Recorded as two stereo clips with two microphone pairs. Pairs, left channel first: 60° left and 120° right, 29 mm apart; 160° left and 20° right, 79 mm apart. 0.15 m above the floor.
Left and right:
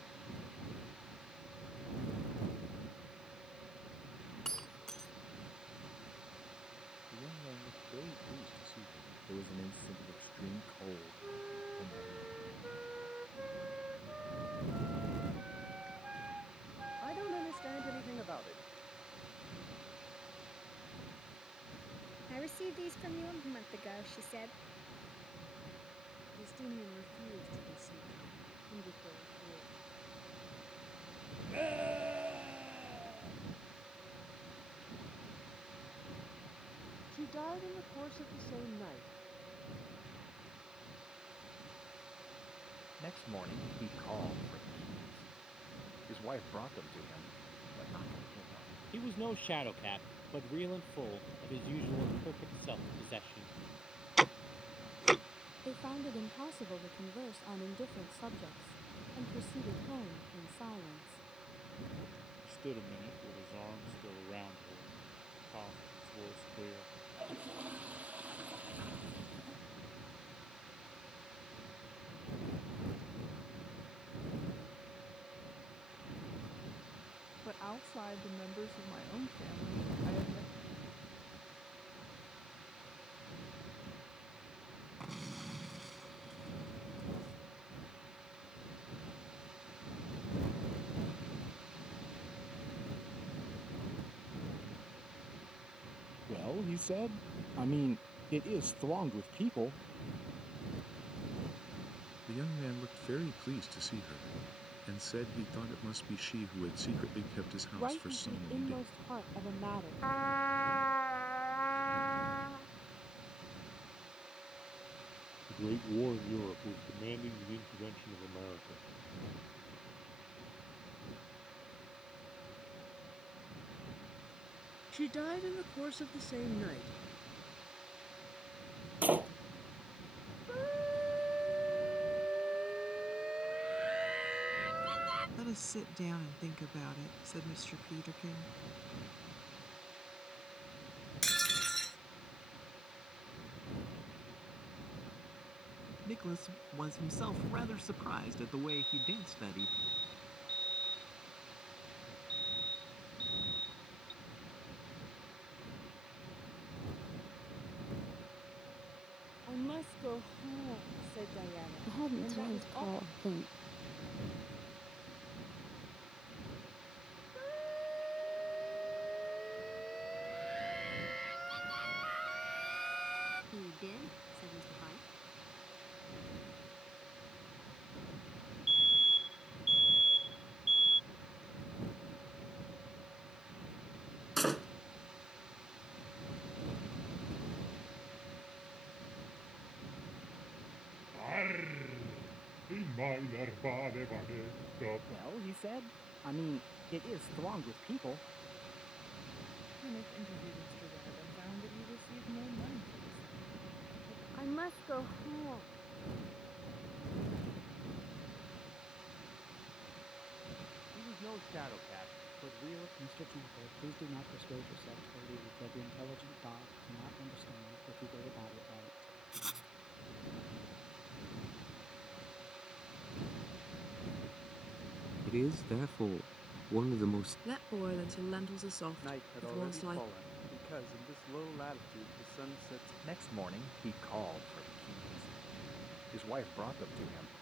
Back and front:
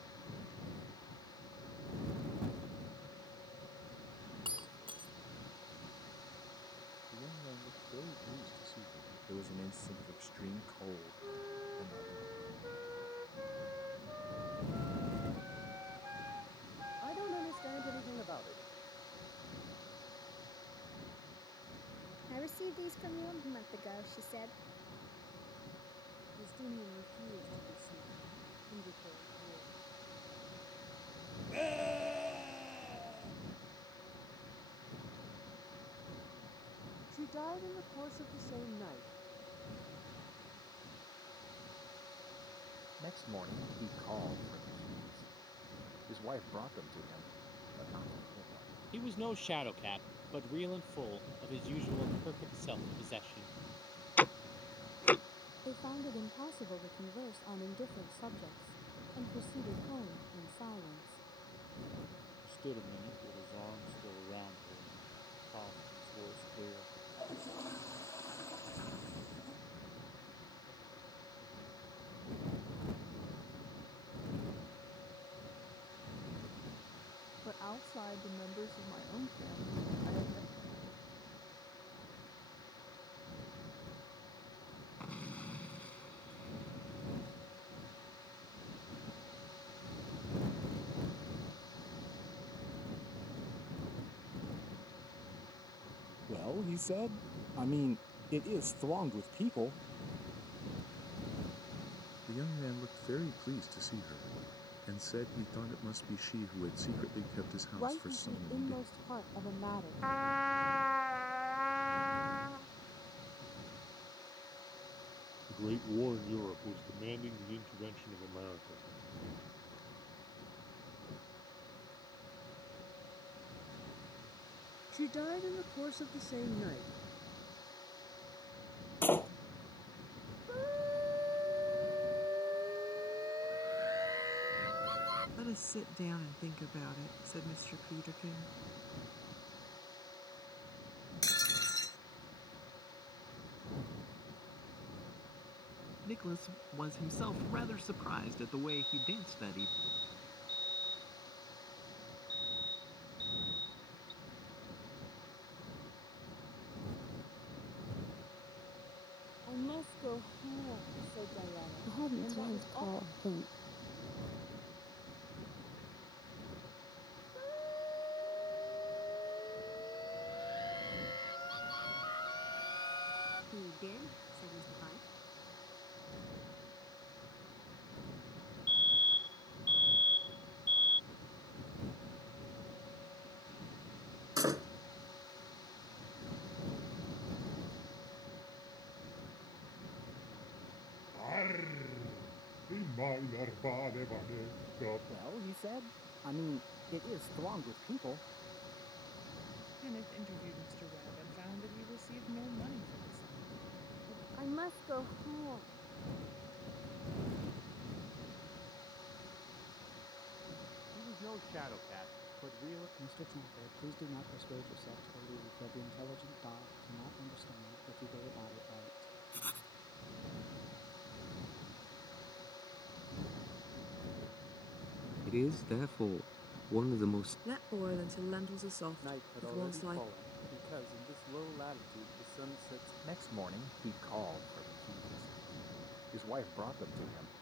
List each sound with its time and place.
4.5 s breaking glass: 20° right
7.1 s a man speaking: 175° right
9.3 s a man speaking: 75° left
11.2 s a flute: 80° right
17.0 s a woman speaking: 120° left
22.3 s a woman speaking: 120° left
26.4 s a woman speaking: 40° right
31.5 s a shout: 110° right
37.1 s a woman speaking: 100° left
43.0 s a man speaking: 15° left
48.9 s a man speaking: 75° left
54.2 s ticking: 130° left
55.6 s a woman speaking: 140° left
62.4 s a man speaking: 160° left
67.1 s a toilet flushing: 145° right
77.5 s a woman speaking: 115° left
85.0 s an explosion: 135° left
96.3 s a man speaking: 80° right
102.3 s a man speaking: 150° left
107.8 s a woman speaking: 165° right
110.0 s a trumpet: 70° left
115.5 s a man speaking: 70° left
124.9 s a woman speaking: 130° left
129.0 s a door slam: 140° right
130.5 s a scream: 65° right
135.4 s a woman speaking: 130° left
141.2 s dishes clattering: 130° left
146.1 s a man speaking: 145° right
148.7 s a fire alarm: 5° left
159.4 s a woman speaking: 150° left
161.9 s a woman speaking: 125° left
167.3 s a scream: 130° left
173.5 s a woman speaking: 145° left
178.7 s a fire alarm: 175° right
184.4 s a door slam: 30° right
191.1 s singing: 170° right
195.1 s a man speaking: 65° right
199.8 s a woman speaking: 105° right
204.3 s a woman speaking: 15° left
210.9 s a man speaking: 90° right
213.0 s a man speaking: 175° right
219.3 s writing: 170° left
225.3 s a man speaking: 140° right
227.4 s a woman speaking: 60° right
229.0 s a man speaking: 5° left
233.0 s a man speaking: 65° right